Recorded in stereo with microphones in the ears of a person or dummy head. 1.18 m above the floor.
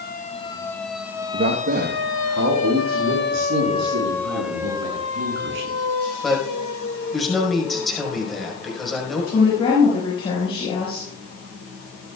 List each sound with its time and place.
1.3 s a man speaking: 50° right (ahead or behind), 1.0 m; by 3.2 s 80° right, 2.5 m
3.3 s a man speaking: 75° right (ahead or behind), 7.5 m
6.2 s a man speaking: centre (ahead or behind), 4.5 m
9.3 s a woman speaking: 35° left (ahead or behind), 5 m